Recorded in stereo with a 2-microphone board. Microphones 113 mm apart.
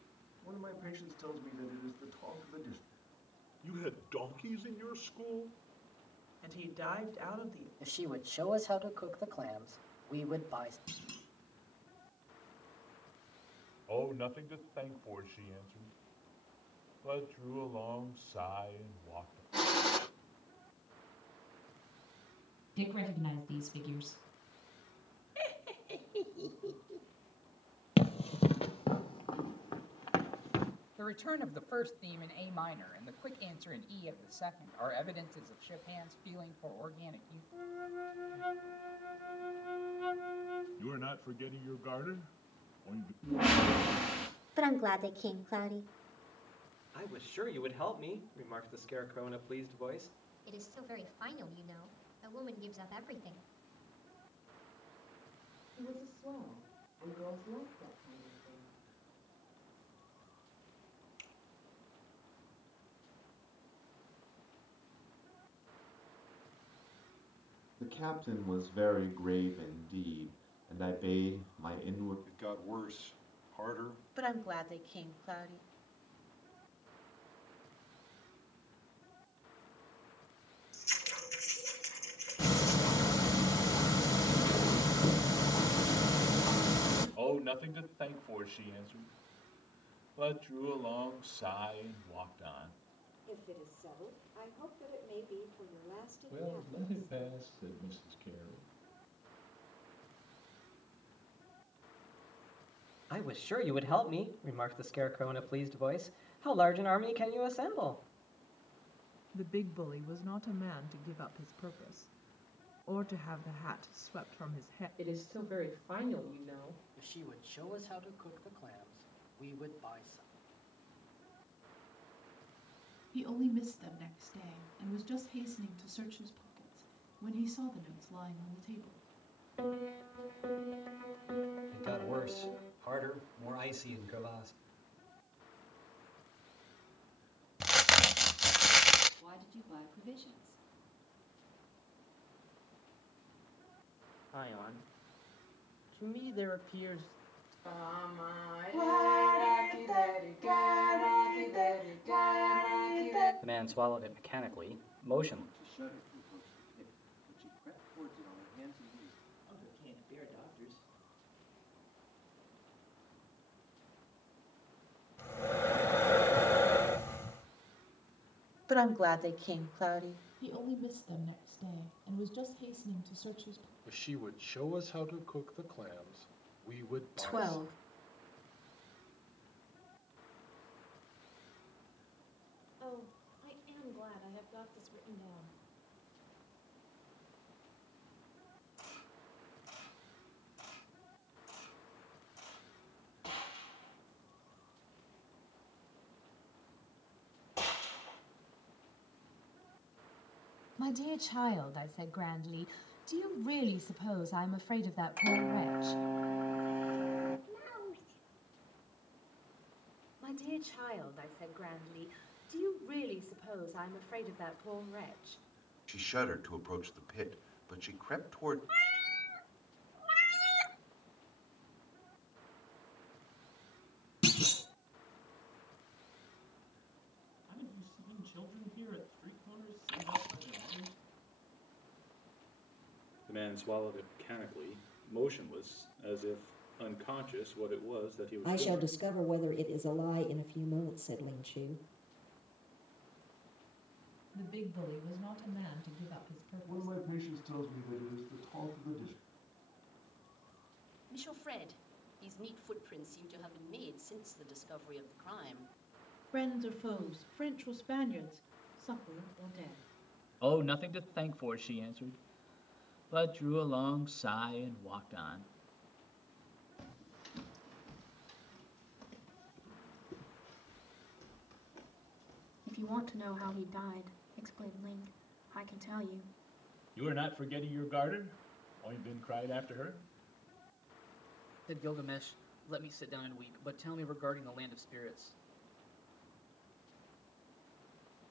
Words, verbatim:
One of my patients tells me that it is the talk of the district. You had donkeys in your school? And he dived out of the... If she would show us how to cook the clams, we would buy some. Oh, nothing to thank for, she answered, but drew a long sigh and walked on. Dick recognized these figures. The return of the first theme in A minor and the quick answer in E of the second are evidences of Chopin's feeling for organic youth. You are not forgetting your garden? But I'm glad they came, Cloudy. I was sure you would help me, remarked the Scarecrow in a pleased voice. It is so very final, you know. A woman gives up everything. He was a swell, and girls liked that kind of thing. The captain was very grave indeed, and I bade my inward... It got worse, harder. But I'm glad they came, Cloudy. Oh, nothing to thank for, she answered, but drew a long sigh and walked on. If it is so, I hope that it may be for your lasting happiness. Well, let it pass, said Missus Carey. I was sure you would help me, remarked the Scarecrow in a pleased voice. How large an army can you assemble? The big bully was not a man to give up his purpose, or to have the hat swept from his head. It is still very final, you know. If she would show us how to cook the clams, we would buy some. He only missed them next day, and was just hastening to search his pockets when he saw the notes lying on the table. It got worse, harder, more icy and crevassed. Why did you buy provisions? Ion. To me there appears... The man swallowed it mechanically, motionless. She shuddered to approach the pit, but she crept towards it on her hands and knees. Uncle can't bear doctors. But I'm glad they came, Cloudy. He only missed them next day, and was just hastening to search his pocket. If she would show us how to cook the clams, we would buy Twelve. Some. Oh, I am glad I have got this written down. My dear child, I said grandly, do you really suppose I'm afraid of that poor wretch? Mouse! My dear child, I said grandly, do you really suppose I'm afraid of that poor wretch? She shuddered to approach the pit, but she crept toward... Haven't you seen children here at street corners sitting up by their mothers? The man swallowed it mechanically, motionless, as if unconscious what it was that he was I doing. Shall discover whether it is a lie in a few moments, said Ling Chu. The big bully was not a man to give up his purpose. One of my patients tells me that it is the talk of the district. Monsieur Fred, these neat footprints seem to have been made since the discovery of the crime. Friends or foes, French or Spaniards, succulent or dead. Oh, nothing to thank for, she answered, but drew a long sigh and walked on. If you want to know how he died, exclaimed Ling, I can tell you. You are not forgetting your garter? Oinbin cried after her. Said Gilgamesh, let me sit down and weep, but tell me regarding the land of spirits.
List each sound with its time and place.
0.4 s a man speaking: 35° right (ahead or behind), 3.5 m
3.6 s a man speaking: 15° left (ahead or behind), 2.5 m
6.4 s a woman speaking: 30° right (ahead or behind), 3 m
7.8 s a man speaking: 30° right (ahead or behind), 1.3 m
10.9 s a clunk: 45° right (ahead or behind), 2.5 m
13.9 s a man speaking: 20° right (ahead or behind), 1.5 m
19.5 s a gunshot: 5° right (ahead or behind), 10 m
22.8 s a woman speaking: 45° left (ahead or behind), 7.5 m
25.4 s laughter: 20° left (ahead or behind), 3.5 m
28.0 s running footsteps: 65° left (ahead or behind), 0.6 m; by 30.7 s 35° left (ahead or behind), 1.8 m
31.0 s a woman speaking: 30° left (ahead or behind), 1.3 m
37.5 s a flute: 5° right (ahead or behind), 0.8 m
40.8 s a man speaking: 25° left (ahead or behind), 1.0 m
43.2 s a whoosh: centre (ahead or behind), 4.5 m
44.6 s a woman speaking: 25° right (ahead or behind), 1.6 m
46.9 s a man speaking: 10° left (ahead or behind), 4 m
50.5 s a woman speaking: 35° right (ahead or behind), 1.5 m
55.8 s a woman speaking: 25° right (ahead or behind), 6 m
61.2 s a finger snap: 35° right (ahead or behind), 3.5 m
67.8 s a man speaking: 45° right (ahead or behind), 4 m
72.2 s a man speaking: 10° left (ahead or behind), 1.8 m
74.2 s a woman speaking: 5° right (ahead or behind), 1.5 m
80.7 s scissors: 25° left (ahead or behind), 4.5 m
82.4 s ticking: 30° left (ahead or behind), 1.1 m
87.2 s a man speaking: 45° right (ahead or behind), 1.6 m
93.3 s a woman speaking: 20° left (ahead or behind), 6 m
96.3 s a man speaking: 25° right (ahead or behind), 8 m
103.1 s a man speaking: 5° left (ahead or behind), 1.1 m
109.3 s a woman speaking: 25° left (ahead or behind), 1.0 m
115.0 s a woman speaking: 30° right (ahead or behind), 3.5 m
117.0 s a man speaking: 15° left (ahead or behind), 2 m
123.1 s a woman speaking: centre (ahead or behind), 4 m
129.6 s a piano: 15° right (ahead or behind), 1.5 m
131.7 s a man speaking: 35° right (ahead or behind), 2 m
137.6 s a crack: centre (ahead or behind), 0.6 m
139.2 s a woman speaking: 5° right (ahead or behind), 8 m
144.3 s a man speaking: 30° left (ahead or behind), 1.3 m
147.7 s singing: 5° left (ahead or behind), 2 m
153.4 s a man speaking: 15° right (ahead or behind), 1.0 m
155.5 s a man speaking: 5° right (ahead or behind), 9.5 m
159.5 s a man speaking: 10° left (ahead or behind), 6.5 m
165.2 s breathing: 20° left (ahead or behind), 0.5 m
168.7 s a woman speaking: 35° right (ahead or behind), 1.2 m
170.4 s a woman speaking: 60° left (ahead or behind), 5 m
173.8 s a man speaking: 10° left (ahead or behind), 1.1 m
177.2 s a woman speaking: 35° right (ahead or behind), 1.7 m
182.8 s a woman speaking: 35° left (ahead or behind), 5 m
188.8 s a camera shutter: 40° left (ahead or behind), 8.5 m
193.2 s a gunshot: 50° left (ahead or behind), 7 m
197.6 s a gunshot: 30° left (ahead or behind), 5 m
200.8 s a woman speaking: 35° left (ahead or behind), 1.3 m
205.2 s a microwave: 15° right (ahead or behind), 1.4 m
207.5 s a child speaking: 15° left (ahead or behind), 5 m
210.2 s a woman speaking: 15° left (ahead or behind), 1.6 m
215.9 s a man speaking: centre (ahead or behind), 2 m
218.7 s a cat meowing: 70° right (ahead or behind), 1.0 m
224.2 s a clunk: 55° left (ahead or behind), 2.5 m
227.5 s a man speaking: 35° right (ahead or behind), 7 m
229.9 s chewing: 60° right (ahead or behind), 0.7 m
233.3 s a man speaking: 15° left (ahead or behind), 4.5 m
238.4 s a woman speaking: 55° left (ahead or behind), 4.5 m
244.3 s a woman speaking: 40° left (ahead or behind), 6.5 m
246.7 s a man speaking: 45° left (ahead or behind), 9.5 m
251.1 s a woman speaking: centre (ahead or behind), 2 m
256.3 s a woman speaking: 5° right (ahead or behind), 4.5 m
260.4 s a man speaking: 5° left (ahead or behind), 1.0 m
266.8 s footsteps: 5° right (ahead or behind), 6.5 m; by 273.6 s 40° left (ahead or behind), 8 m
272.7 s a woman speaking: 25° right (ahead or behind), 2.5 m
277.0 s a man speaking: 10° left (ahead or behind), 1.1 m
281.7 s a man speaking: 25° left (ahead or behind), 1.1 m